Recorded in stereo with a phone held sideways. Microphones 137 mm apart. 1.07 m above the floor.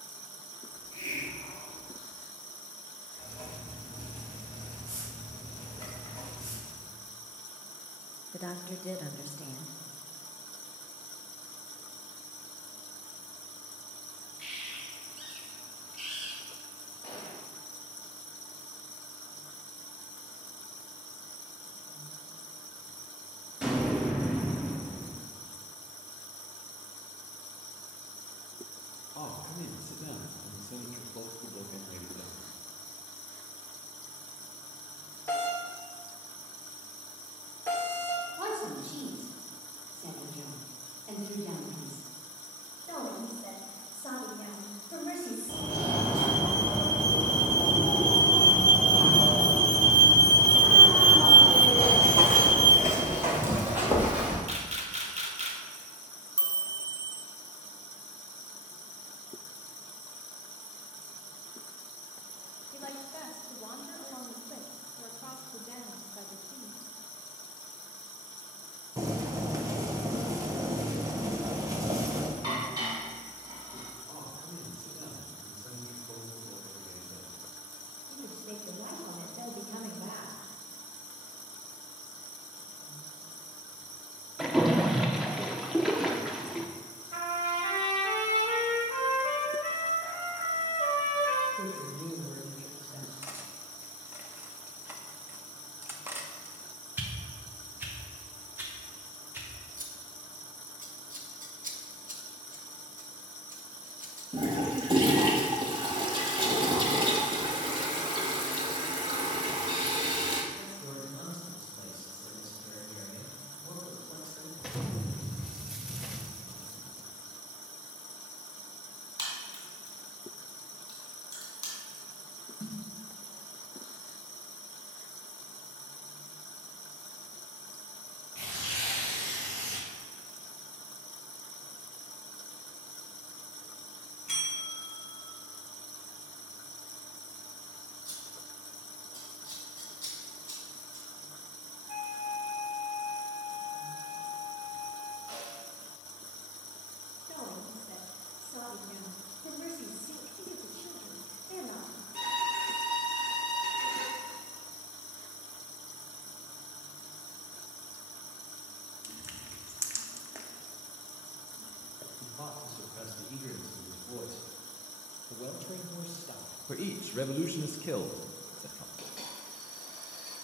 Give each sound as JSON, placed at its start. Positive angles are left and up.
{"t": 0.7, "sound": "a hiss", "side_deg": 35, "distance_m": 1.2}
{"t": 3.1, "sound": "writing", "side_deg": 25, "distance_m": 1.6}
{"t": 8.3, "sound": "a woman speaking", "side_deg": 15, "distance_m": 0.5}
{"t": 14.4, "sound": "a bird", "side_deg": 0, "distance_m": 1.9}
{"t": 17.0, "sound": "a gunshot", "side_deg": 30, "distance_m": 1.6}
{"t": 23.6, "sound": "an explosion", "side_deg": -5, "distance_m": 2.5}
{"t": 29.1, "sound": "a man speaking", "side_deg": 55, "distance_m": 0.8}
{"t": 35.3, "sound": "a doorbell", "side_deg": 15, "distance_m": 1.1}
{"t": 38.4, "sound": "a woman speaking", "side_deg": -15, "distance_m": 2.5}
{"t": 42.9, "sound": "a woman speaking", "side_deg": 30, "distance_m": 1.7}
{"t": 45.5, "sound": "a fire alarm", "side_deg": -40, "distance_m": 1.5}
{"t": 51.8, "sound": "running footsteps", "side_deg": -10, "distance_m": 1.8}
{"t": 54.5, "sound": "a camera shutter", "side_deg": -55, "distance_m": 0.9}
{"t": 56.4, "sound": "a chime", "side_deg": -25, "distance_m": 0.9}
{"t": 62.7, "sound": "a woman speaking", "side_deg": 15, "distance_m": 0.9}
{"t": 69.0, "sound": "boiling", "side_deg": -25, "distance_m": 0.8}
{"t": 72.4, "sound": "dishes clattering", "side_deg": -25, "distance_m": 2.5}
{"t": 74.1, "sound": "a man speaking", "side_deg": -25, "distance_m": 1.8}
{"t": 78.1, "sound": "a woman speaking", "side_deg": -80, "distance_m": 1.1}
{"t": 84.4, "sound": "a splash", "side_deg": 0, "distance_m": 0.7}
{"t": 87.1, "sound": "a trumpet", "side_deg": -35, "distance_m": 1.8}
{"t": 91.6, "sound": "a woman speaking", "side_deg": -10, "distance_m": 1.0}
{"t": 93.2, "sound": "cutlery clinking", "side_deg": -15, "distance_m": 0.6}
{"t": 97.0, "sound": "a whoosh", "side_deg": -15, "distance_m": 0.9}
{"t": 99.8, "sound": "scissors", "side_deg": -75, "distance_m": 0.8}
{"t": 104.3, "sound": "a toilet flushing", "side_deg": -40, "distance_m": 1.0}
{"t": 110.6, "sound": "a man speaking", "side_deg": 30, "distance_m": 2.0}
{"t": 114.6, "sound": "an explosion", "side_deg": 0, "distance_m": 0.8}
{"t": 119.2, "sound": "a crack", "side_deg": -25, "distance_m": 2.5}
{"t": 122.6, "sound": "a snare drum", "side_deg": 30, "distance_m": 0.9}
{"t": 128.3, "sound": "tearing paper", "side_deg": 15, "distance_m": 3.0}
{"t": 134.3, "sound": "a bell", "side_deg": 0, "distance_m": 2.0}
{"t": 138.1, "sound": "scissors", "side_deg": 20, "distance_m": 2.5}
{"t": 141.9, "sound": "a flute", "side_deg": 70, "distance_m": 0.6}
{"t": 145.3, "sound": "a snare drum", "side_deg": -25, "distance_m": 3.0}
{"t": 147.3, "sound": "a woman speaking", "side_deg": 65, "distance_m": 0.9}
{"t": 152.1, "sound": "a violin", "side_deg": -10, "distance_m": 2.5}
{"t": 159.0, "sound": "crushing", "side_deg": -15, "distance_m": 0.6}
{"t": 162.2, "sound": "a man speaking", "side_deg": 5, "distance_m": 1.3}
{"t": 165.3, "sound": "a man speaking", "side_deg": 55, "distance_m": 0.6}
{"t": 166.7, "sound": "a man speaking", "side_deg": 15, "distance_m": 0.5}
{"t": 169.0, "sound": "a dropped coin", "side_deg": 0, "distance_m": 2.5}